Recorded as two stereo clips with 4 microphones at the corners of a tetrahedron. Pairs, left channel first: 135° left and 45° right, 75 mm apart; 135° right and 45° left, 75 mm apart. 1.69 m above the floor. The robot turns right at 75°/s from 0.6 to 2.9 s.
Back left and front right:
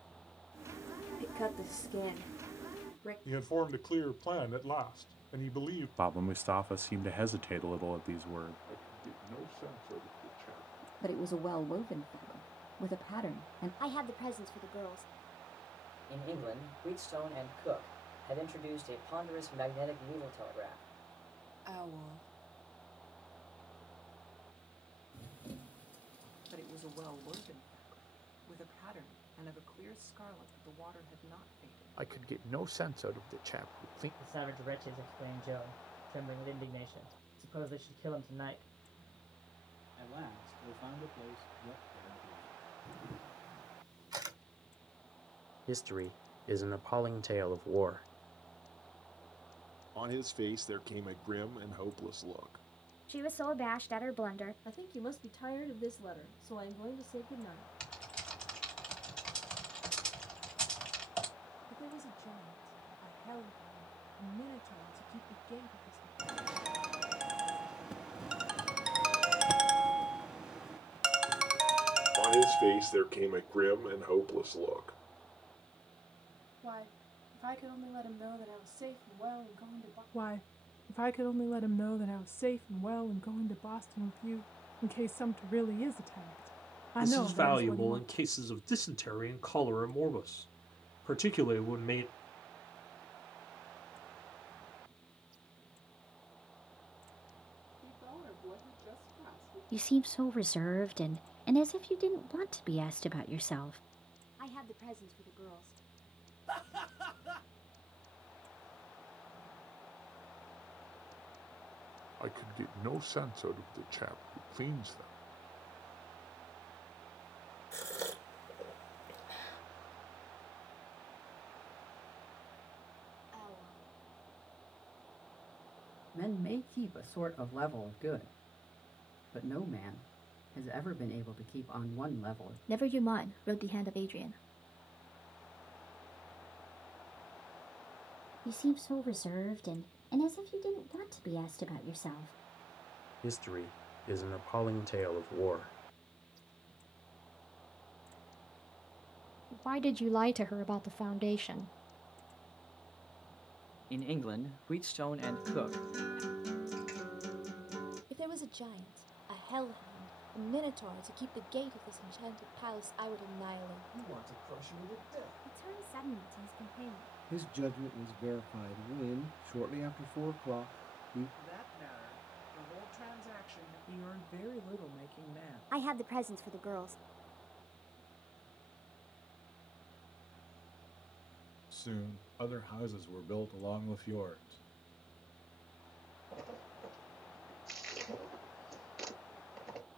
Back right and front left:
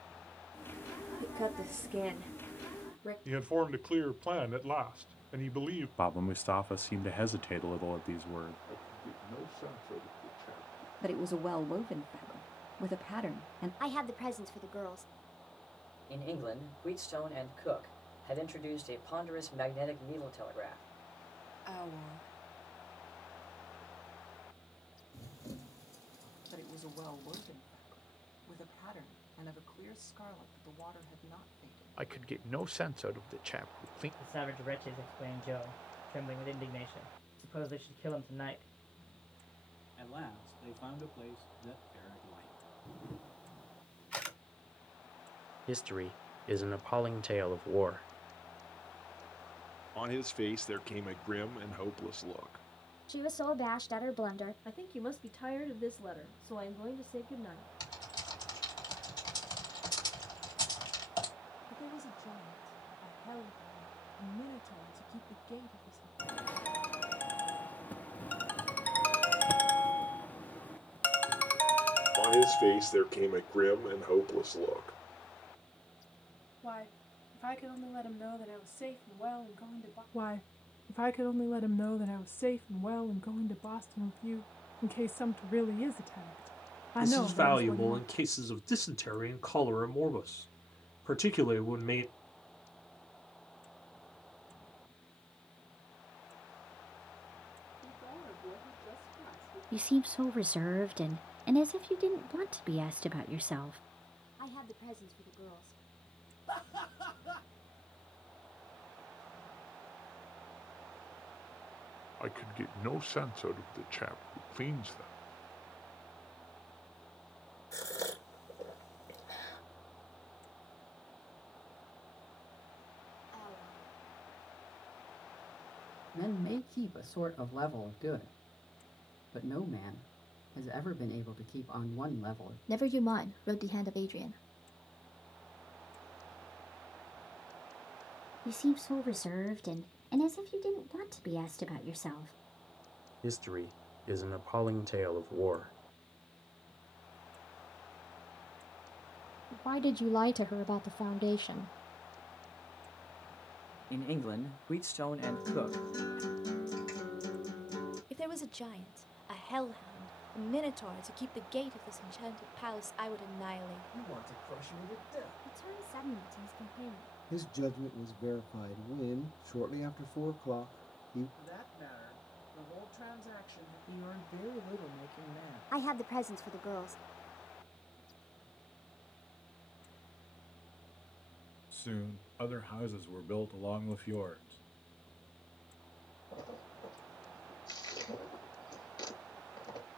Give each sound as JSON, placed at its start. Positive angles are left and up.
{"t": 1.2, "sound": "a woman speaking", "azimuth_deg": 60, "distance_m": 3.5}
{"t": 3.2, "sound": "a man speaking", "azimuth_deg": 120, "distance_m": 0.8}
{"t": 6.0, "sound": "a man speaking", "azimuth_deg": -90, "distance_m": 0.6}
{"t": 8.7, "sound": "a man speaking", "azimuth_deg": -145, "distance_m": 3.5}
{"t": 11.0, "sound": "a woman speaking", "azimuth_deg": 135, "distance_m": 0.7}
{"t": 13.8, "sound": "a woman speaking", "azimuth_deg": 140, "distance_m": 0.9}
{"t": 16.1, "sound": "a man speaking", "azimuth_deg": -95, "distance_m": 4.5}
{"t": 21.6, "sound": "a woman speaking", "azimuth_deg": -90, "distance_m": 1.4}
{"t": 25.1, "sound": "running footsteps", "azimuth_deg": -170, "distance_m": 3.0}
{"t": 26.5, "sound": "a woman speaking", "azimuth_deg": -110, "distance_m": 2.5}
{"t": 32.0, "sound": "a man speaking", "azimuth_deg": -30, "distance_m": 0.6}
{"t": 34.2, "sound": "a man speaking", "azimuth_deg": -65, "distance_m": 1.3}
{"t": 40.0, "sound": "a man speaking", "azimuth_deg": -75, "distance_m": 3.5}
{"t": 42.9, "sound": "a camera shutter", "azimuth_deg": -65, "distance_m": 2.5}
{"t": 45.7, "sound": "a man speaking", "azimuth_deg": -30, "distance_m": 0.6}
{"t": 50.0, "sound": "a man speaking", "azimuth_deg": -60, "distance_m": 0.5}
{"t": 53.1, "sound": "a woman speaking", "azimuth_deg": -160, "distance_m": 1.1}
{"t": 54.6, "sound": "a woman speaking", "azimuth_deg": 155, "distance_m": 1.3}
{"t": 57.8, "sound": "typing on a keyboard", "azimuth_deg": -145, "distance_m": 3.0}
{"t": 61.7, "sound": "a woman speaking", "azimuth_deg": -175, "distance_m": 1.2}
{"t": 66.2, "sound": "a ringtone", "azimuth_deg": -115, "distance_m": 0.6}
{"t": 72.2, "sound": "a man speaking", "azimuth_deg": -110, "distance_m": 5.5}
{"t": 76.6, "sound": "a woman speaking", "azimuth_deg": -75, "distance_m": 4.0}
{"t": 80.1, "sound": "a woman speaking", "azimuth_deg": 180, "distance_m": 0.8}
{"t": 87.0, "sound": "a man speaking", "azimuth_deg": 180, "distance_m": 1.2}
{"t": 97.8, "sound": "a woman speaking", "azimuth_deg": -100, "distance_m": 3.0}
{"t": 99.7, "sound": "a woman speaking", "azimuth_deg": 85, "distance_m": 0.5}
{"t": 104.4, "sound": "a woman speaking", "azimuth_deg": -145, "distance_m": 2.0}
{"t": 106.5, "sound": "laughter", "azimuth_deg": -135, "distance_m": 5.0}
{"t": 112.2, "sound": "a man speaking", "azimuth_deg": -60, "distance_m": 0.7}
{"t": 117.7, "sound": "a gasp", "azimuth_deg": -175, "distance_m": 3.0}
{"t": 123.3, "sound": "a woman speaking", "azimuth_deg": -120, "distance_m": 6.0}
{"t": 126.1, "sound": "a man speaking", "azimuth_deg": -165, "distance_m": 2.0}
{"t": 132.7, "sound": "a woman speaking", "azimuth_deg": -165, "distance_m": 1.2}
{"t": 138.4, "sound": "a woman speaking", "azimuth_deg": 150, "distance_m": 1.3}
{"t": 143.2, "sound": "a man speaking", "azimuth_deg": 90, "distance_m": 0.8}
{"t": 149.5, "sound": "a woman speaking", "azimuth_deg": -140, "distance_m": 1.1}
{"t": 153.9, "sound": "a man speaking", "azimuth_deg": -160, "distance_m": 0.7}
{"t": 155.2, "sound": "a guitar", "azimuth_deg": -130, "distance_m": 4.0}
{"t": 158.1, "sound": "a woman speaking", "azimuth_deg": -50, "distance_m": 0.9}
{"t": 163.9, "sound": "a man speaking", "azimuth_deg": -85, "distance_m": 4.0}
{"t": 165.4, "sound": "a woman speaking", "azimuth_deg": -165, "distance_m": 1.3}
{"t": 167.3, "sound": "a man speaking", "azimuth_deg": -110, "distance_m": 1.4}
{"t": 171.4, "sound": "a woman speaking", "azimuth_deg": -130, "distance_m": 3.5}
{"t": 173.9, "sound": "a woman speaking", "azimuth_deg": -160, "distance_m": 1.5}
{"t": 175.7, "sound": "a woman speaking", "azimuth_deg": -100, "distance_m": 0.5}
{"t": 181.7, "sound": "a man speaking", "azimuth_deg": 165, "distance_m": 1.2}
{"t": 186.3, "sound": "a splash", "azimuth_deg": -135, "distance_m": 5.0}